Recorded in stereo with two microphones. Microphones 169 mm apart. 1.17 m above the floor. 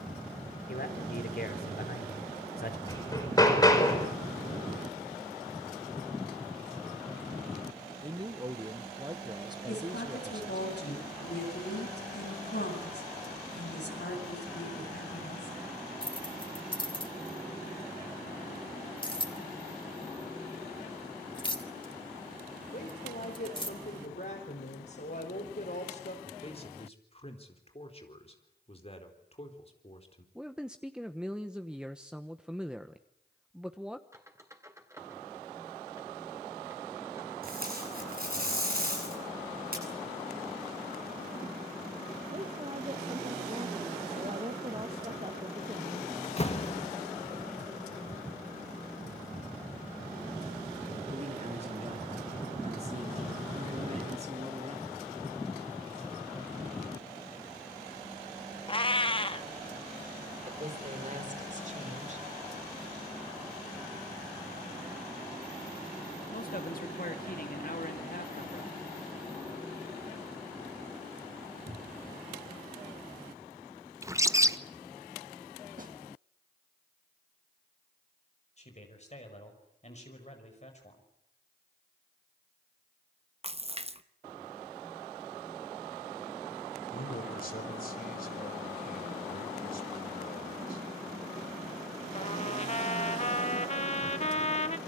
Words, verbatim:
You have to need a garrison behind you. Such The new Odium likewise by these witnesses. With wheat and cloth in his hardly three hands. Wait till I get something to recommend so I won't get all stuck. Basically, this prince of torturers was that of Teufelsborst. We have been speaking of millions of years somewhat familiarly. But what? Ovens require heating an hour and a half before. She bade her stay a little, and she would readily fetch one. You know the seven seas are the king of greatness.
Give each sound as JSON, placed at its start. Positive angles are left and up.
{"t": 0.7, "sound": "a man speaking", "side_deg": 65, "distance_m": 4.0}
{"t": 2.9, "sound": "hammering", "side_deg": 20, "distance_m": 5.0}
{"t": 8.0, "sound": "a man speaking", "side_deg": -25, "distance_m": 0.8}
{"t": 9.7, "sound": "a woman speaking", "side_deg": 85, "distance_m": 8.5}
{"t": 16.0, "sound": "keys jangling", "side_deg": 30, "distance_m": 3.0}
{"t": 22.7, "sound": "a woman speaking", "side_deg": 70, "distance_m": 5.0}
{"t": 26.2, "sound": "a man speaking", "side_deg": 35, "distance_m": 4.5}
{"t": 30.4, "sound": "a man speaking", "side_deg": -5, "distance_m": 1.0}
{"t": 34.1, "sound": "a squeak", "side_deg": -15, "distance_m": 2.5}
{"t": 37.4, "sound": "tape being pulled", "side_deg": -60, "distance_m": 8.5}
{"t": 42.3, "sound": "a woman speaking", "side_deg": -35, "distance_m": 1.2}
{"t": 46.2, "sound": "a door slam", "side_deg": 40, "distance_m": 1.4}
{"t": 51.1, "sound": "a man speaking", "side_deg": -40, "distance_m": 3.0}
{"t": 58.7, "sound": "a cat meowing", "side_deg": 30, "distance_m": 0.6}
{"t": 60.5, "sound": "a woman speaking", "side_deg": -45, "distance_m": 6.0}
{"t": 66.3, "sound": "a man speaking", "side_deg": 55, "distance_m": 2.0}
{"t": 71.7, "sound": "a cupboard door", "side_deg": -45, "distance_m": 1.2}
{"t": 74.0, "sound": "a bird", "side_deg": -20, "distance_m": 0.8}
{"t": 75.8, "sound": "a snare drum", "side_deg": -55, "distance_m": 4.5}
{"t": 78.6, "sound": "a man speaking", "side_deg": 40, "distance_m": 5.5}
{"t": 83.4, "sound": "a splash", "side_deg": -35, "distance_m": 1.0}
{"t": 86.9, "sound": "a man speaking", "side_deg": 60, "distance_m": 4.5}
{"t": 92.1, "sound": "a trumpet", "side_deg": 40, "distance_m": 1.0}